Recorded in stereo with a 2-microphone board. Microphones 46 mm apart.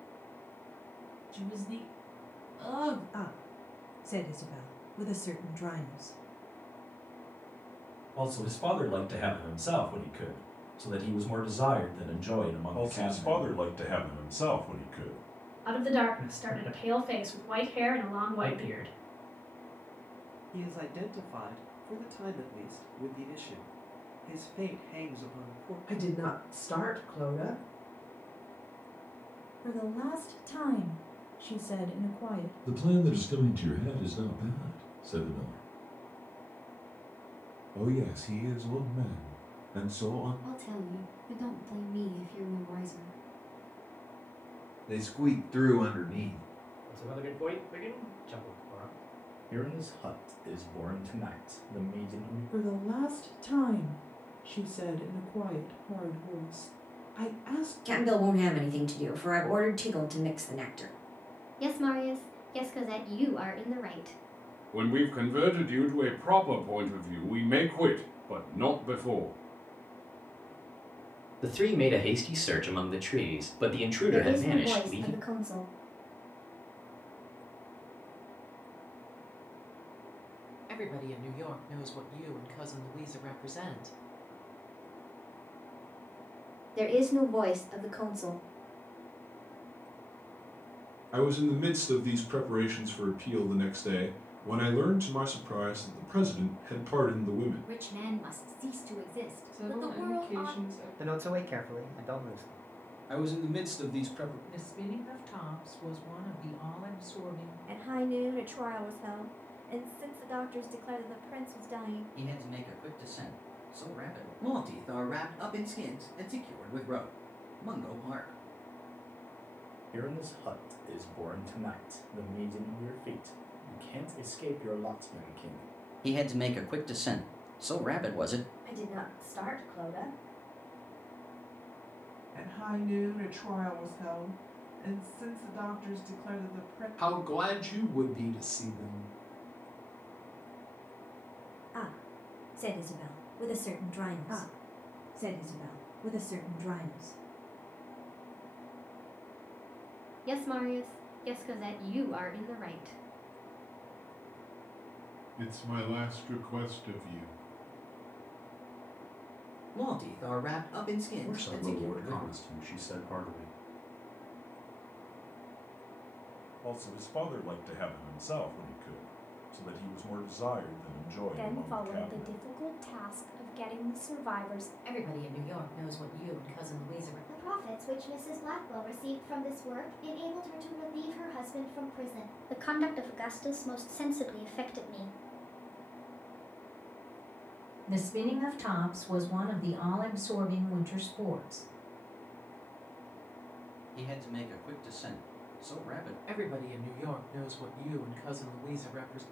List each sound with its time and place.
1.3 s a woman speaking: 30° right (ahead or behind), 1.6 m
3.1 s a woman speaking: 65° left (ahead or behind), 0.7 m
8.2 s a man speaking: 10° left (ahead or behind), 1.1 m
12.7 s a man speaking: 40° left (ahead or behind), 0.7 m
15.7 s a woman speaking: 35° right (ahead or behind), 1.4 m
20.5 s a man speaking: 45° right (ahead or behind), 0.7 m
25.9 s a woman speaking: 40° left (ahead or behind), 0.8 m
29.6 s a woman speaking: 55° left (ahead or behind), 0.7 m
32.6 s a man speaking: 50° right (ahead or behind), 1.1 m
37.8 s a man speaking: 65° right (ahead or behind), 0.6 m
40.4 s a woman speaking: 55° right (ahead or behind), 1.2 m
44.9 s a man speaking: 15° left (ahead or behind), 0.6 m
46.9 s a man speaking: 15° left (ahead or behind), 1.0 m
49.5 s a man speaking: 25° right (ahead or behind), 0.6 m
52.5 s a woman speaking: 25° left (ahead or behind), 0.8 m
57.9 s a woman speaking: 5° left (ahead or behind), 1.0 m
61.6 s a woman speaking: 10° left (ahead or behind), 0.5 m
64.7 s a man speaking: 55° right (ahead or behind), 0.8 m
71.4 s a man speaking: centre (ahead or behind), 0.8 m
74.1 s a woman speaking: 20° right (ahead or behind), 0.8 m
80.7 s a woman speaking: 20° left (ahead or behind), 0.6 m
86.8 s a woman speaking: 10° right (ahead or behind), 0.8 m
91.1 s a man speaking: 70° right (ahead or behind), 0.9 m
97.7 s a woman speaking: 50° right (ahead or behind), 0.7 m
99.5 s a woman speaking: 35° right (ahead or behind), 1.5 m
101.0 s a man speaking: 55° right (ahead or behind), 0.5 m
103.1 s a man speaking: 5° right (ahead or behind), 0.8 m
104.5 s a woman speaking: 20° left (ahead or behind), 0.9 m
107.7 s a woman speaking: 45° right (ahead or behind), 0.5 m
112.2 s a man speaking: 35° right (ahead or behind), 1.1 m
114.4 s a man speaking: 45° right (ahead or behind), 0.7 m
119.9 s a man speaking: 50° right (ahead or behind), 0.9 m
126.0 s a man speaking: 10° right (ahead or behind), 0.5 m
128.7 s a woman speaking: 35° right (ahead or behind), 1.4 m
132.3 s a woman speaking: 30° right (ahead or behind), 1.6 m
137.0 s a woman speaking: 20° left (ahead or behind), 0.8 m
141.7 s a woman speaking: 50° left (ahead or behind), 0.6 m
144.3 s a woman speaking: 75° right (ahead or behind), 0.5 m
150.3 s a woman speaking: 25° right (ahead or behind), 0.6 m
155.4 s a man speaking: 55° right (ahead or behind), 0.6 m
159.8 s a man speaking: 40° left (ahead or behind), 0.6 m
161.2 s a man speaking: 30° left (ahead or behind), 0.6 m
166.6 s a man speaking: 55° left (ahead or behind), 0.6 m
171.4 s a woman speaking: 15° left (ahead or behind), 0.6 m
174.8 s a woman speaking: 35° left (ahead or behind), 0.8 m
177.3 s a woman speaking: 15° right (ahead or behind), 0.8 m
182.5 s a woman speaking: 25° left (ahead or behind), 0.7 m
187.9 s a woman speaking: 85° right, 1.1 m
193.9 s a man speaking: 10° left (ahead or behind), 0.7 m
196.3 s a woman speaking: 50° right (ahead or behind), 0.8 m